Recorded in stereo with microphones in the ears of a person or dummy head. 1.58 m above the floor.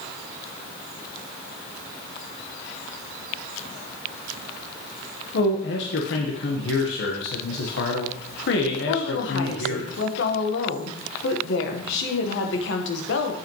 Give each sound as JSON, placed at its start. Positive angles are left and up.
{"t": 5.3, "sound": "a man speaking", "side_deg": 70, "distance_m": 1.3}
{"t": 8.8, "sound": "a woman speaking", "side_deg": 70, "distance_m": 1.3}